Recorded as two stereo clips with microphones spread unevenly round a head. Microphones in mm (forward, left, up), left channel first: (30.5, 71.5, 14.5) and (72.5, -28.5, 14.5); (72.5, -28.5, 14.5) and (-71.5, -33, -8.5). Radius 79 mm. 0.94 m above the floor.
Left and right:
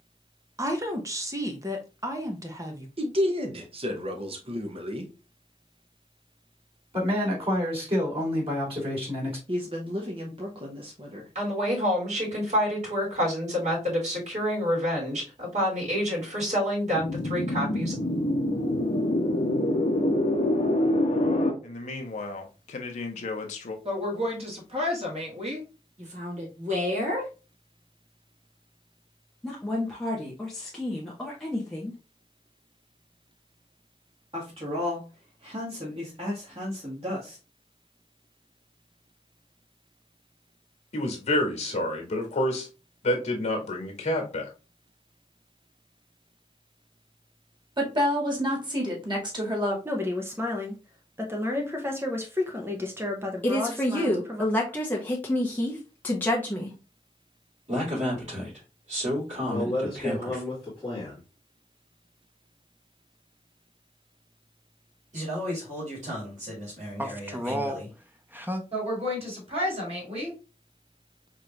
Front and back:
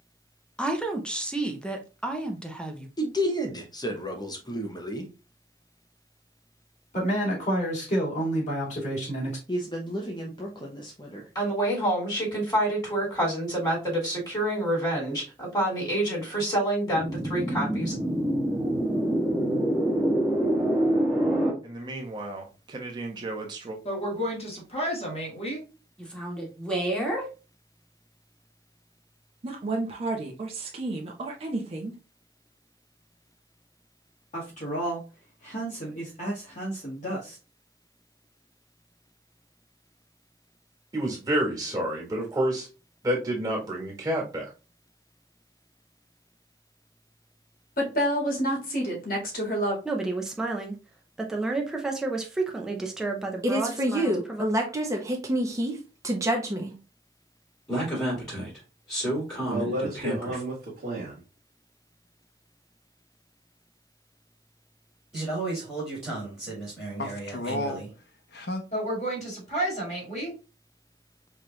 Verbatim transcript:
I don't see that I am to have you. He did, said Ruggles gloomily. But man acquires skill only by observation and experience. He's been living in Brooklyn this winter. On the way home, she confided to her cousins a method of securing revenge upon the agent for selling them the three copies. In the meanwhile, Kennedy and Joe had strolled. But we're going to surprise them, ain't we? You found it where? Not one party or scheme or anything. After all, handsome is as handsome does. He was very sorry, but of course, that did not bring the cat back. But Belle was not seated next to her love. Nobody was smiling, but the learned professor was frequently disturbed by the broad smiles. It is for you, electors of Hickney Heath, to judge me. Lack of appetite, so common. Well, let's get on with the plan. You should always hold your tongue, said Miss Mary Marriott angrily. But we're going to surprise them, ain't we?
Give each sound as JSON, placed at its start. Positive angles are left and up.
{"t": 0.6, "sound": "a woman speaking", "azimuth_deg": -90, "distance_m": 0.7}
{"t": 3.0, "sound": "a man speaking", "azimuth_deg": -65, "distance_m": 0.8}
{"t": 6.9, "sound": "a man speaking", "azimuth_deg": -40, "distance_m": 3.0}
{"t": 9.5, "sound": "a woman speaking", "azimuth_deg": -55, "distance_m": 0.8}
{"t": 11.3, "sound": "a woman speaking", "azimuth_deg": -65, "distance_m": 3.0}
{"t": 16.9, "sound": "a whoosh", "azimuth_deg": 100, "distance_m": 0.8}
{"t": 21.6, "sound": "a man speaking", "azimuth_deg": 120, "distance_m": 0.9}
{"t": 23.9, "sound": "a woman speaking", "azimuth_deg": -45, "distance_m": 1.8}
{"t": 26.0, "sound": "a woman speaking", "azimuth_deg": -85, "distance_m": 1.7}
{"t": 29.4, "sound": "a woman speaking", "azimuth_deg": -160, "distance_m": 1.0}
{"t": 34.3, "sound": "a man speaking", "azimuth_deg": -40, "distance_m": 1.6}
{"t": 40.9, "sound": "a man speaking", "azimuth_deg": 120, "distance_m": 1.6}
{"t": 47.8, "sound": "a woman speaking", "azimuth_deg": -25, "distance_m": 2.0}
{"t": 49.9, "sound": "a woman speaking", "azimuth_deg": -110, "distance_m": 0.7}
{"t": 53.4, "sound": "a woman speaking", "azimuth_deg": 170, "distance_m": 0.8}
{"t": 57.7, "sound": "a man speaking", "azimuth_deg": -65, "distance_m": 2.5}
{"t": 59.4, "sound": "a man speaking", "azimuth_deg": -165, "distance_m": 1.7}
{"t": 65.1, "sound": "a man speaking", "azimuth_deg": -80, "distance_m": 2.0}
{"t": 67.0, "sound": "a man speaking", "azimuth_deg": 5, "distance_m": 0.6}
{"t": 68.7, "sound": "a woman speaking", "azimuth_deg": -40, "distance_m": 3.0}